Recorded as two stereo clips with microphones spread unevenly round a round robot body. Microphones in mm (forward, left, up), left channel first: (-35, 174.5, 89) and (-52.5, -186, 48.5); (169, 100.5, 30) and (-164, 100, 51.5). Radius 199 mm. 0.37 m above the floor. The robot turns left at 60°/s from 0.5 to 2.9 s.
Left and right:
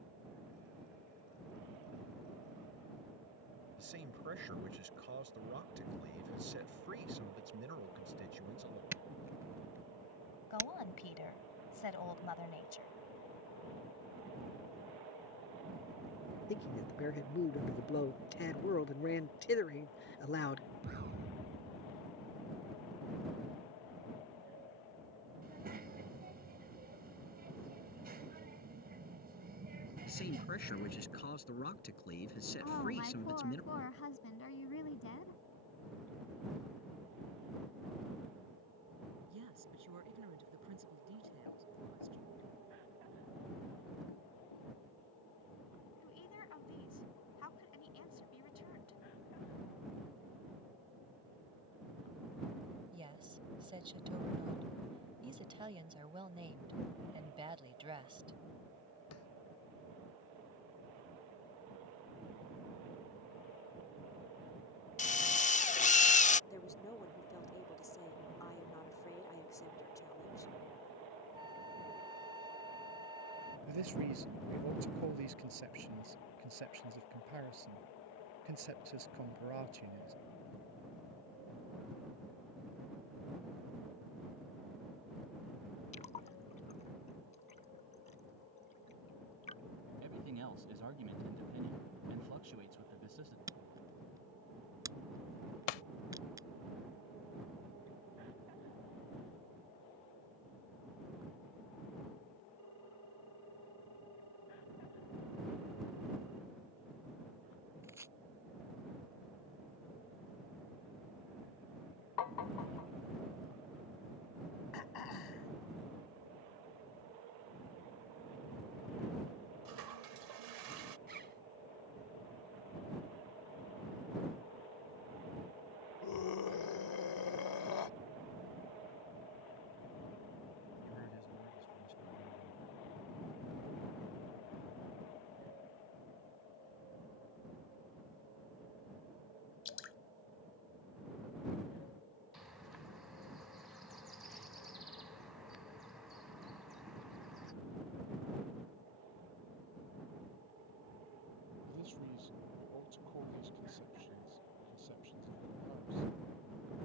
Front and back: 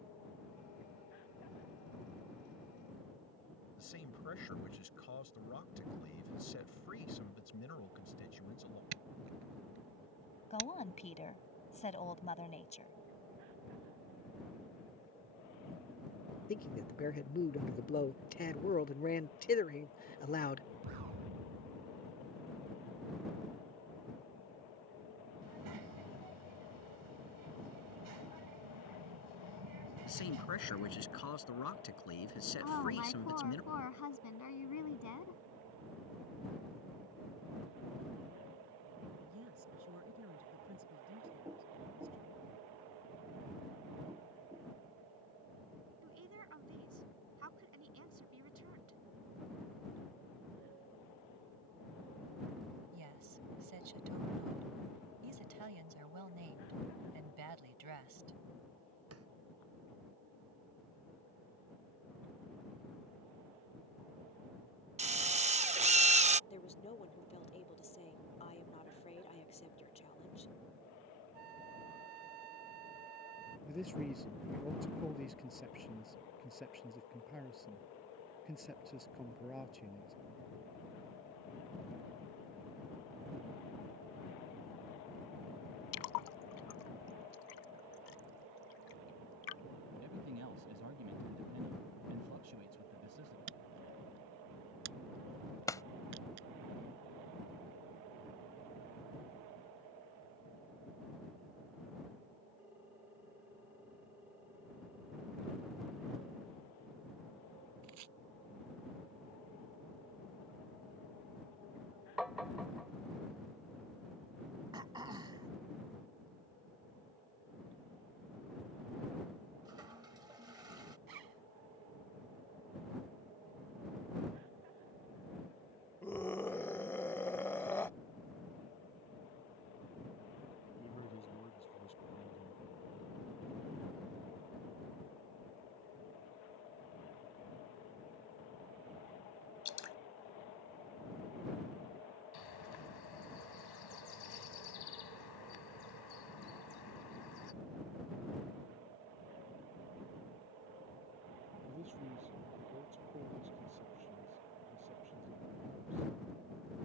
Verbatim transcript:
The same pressure which has caused the rock to cleave has set free some of its mineral constituents along. Go on, Peter, said Old Mother Nature. Thinking that the bear had moved under the blow, Tad whirled and ran tithering aloud. The same pressure which has caused the rock to cleave has set oh, free some poor, of its mineral. Poor husband, are you really dead? Yes, but you are ignorant of the principal details of the mystery. To either of these, how could any answer be returned? Yes, said Chateau Renaud. These Italians are well named and badly dressed. There was no one who felt able to say, I am not afraid, I accept your challenge. For this reason, I want to call these conceptions conceptions of comparison, conceptus comparationis. Everything else is argument independent and fluctuates with the vicissitude. For this reason, I want to call these conceptions conceptions of comparison.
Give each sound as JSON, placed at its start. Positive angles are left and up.
{"t": 3.8, "sound": "a man speaking", "azimuth_deg": -45}
{"t": 8.9, "sound": "a camera shutter", "azimuth_deg": -175}
{"t": 10.5, "sound": "a woman speaking", "azimuth_deg": 70}
{"t": 16.5, "sound": "a man speaking", "azimuth_deg": 40}
{"t": 20.8, "sound": "an explosion", "azimuth_deg": -155}
{"t": 25.4, "sound": "a child speaking", "azimuth_deg": -155}
{"t": 30.1, "sound": "a man speaking", "azimuth_deg": 20}
{"t": 32.6, "sound": "a woman speaking", "azimuth_deg": 30}
{"t": 39.3, "sound": "a woman speaking", "azimuth_deg": -125}
{"t": 41.2, "sound": "knocking", "azimuth_deg": 100}
{"t": 46.0, "sound": "a woman speaking", "azimuth_deg": 135}
{"t": 52.9, "sound": "a woman speaking", "azimuth_deg": -165}
{"t": 59.1, "sound": "tapping", "azimuth_deg": 135}
{"t": 65.0, "sound": "a drill", "azimuth_deg": 140}
{"t": 66.5, "sound": "a woman speaking", "azimuth_deg": 5}
{"t": 71.3, "sound": "a flute", "azimuth_deg": -170}
{"t": 73.7, "sound": "a man speaking", "azimuth_deg": -90}
{"t": 85.9, "sound": "a splash", "azimuth_deg": 15}
{"t": 90.0, "sound": "a man speaking", "azimuth_deg": -135}
{"t": 93.5, "sound": "a camera shutter", "azimuth_deg": -175}
{"t": 95.7, "sound": "a pop", "azimuth_deg": 80}
{"t": 102.6, "sound": "a ringtone", "azimuth_deg": -95}
{"t": 107.8, "sound": "chopping", "azimuth_deg": -175}
{"t": 112.2, "sound": "tapping", "azimuth_deg": 90}
{"t": 114.7, "sound": "throat clearing", "azimuth_deg": 105}
{"t": 119.7, "sound": "a toilet flushing", "azimuth_deg": -100}
{"t": 121.1, "sound": "a zipper", "azimuth_deg": -155}
{"t": 126.0, "sound": "a scream", "azimuth_deg": 80}
{"t": 130.8, "sound": "a man speaking", "azimuth_deg": 70}
{"t": 139.7, "sound": "dripping", "azimuth_deg": 30}
{"t": 142.3, "sound": "a bird", "azimuth_deg": -5}
{"t": 151.7, "sound": "a man speaking", "azimuth_deg": -105}